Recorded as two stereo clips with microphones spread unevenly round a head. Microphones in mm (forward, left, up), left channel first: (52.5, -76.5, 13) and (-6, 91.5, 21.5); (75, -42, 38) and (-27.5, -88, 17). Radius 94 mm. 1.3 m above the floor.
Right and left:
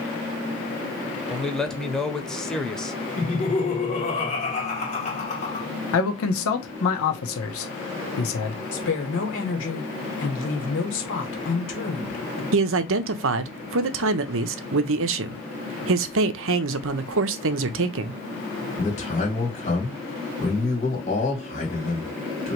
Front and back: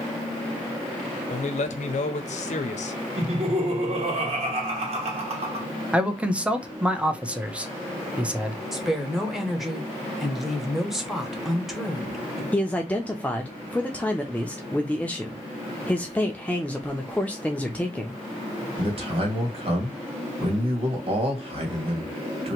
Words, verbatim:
Only let me know it's serious. I will consult my officers, he said. Spare no energy and leave no spot unturned. He is identified, for the time at least, with the issue. His fate hangs upon the course things are taking. The time will come when we will all hide in them to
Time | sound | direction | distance
1.3 | a man speaking | 15° left | 0.8 m
3.2 | laughter | 130° right | 1.8 m
5.9 | a man speaking | 75° right | 0.9 m
8.7 | a woman speaking | 70° right | 1.6 m
12.5 | a man speaking | 110° left | 0.5 m
18.8 | a man speaking | 125° right | 2 m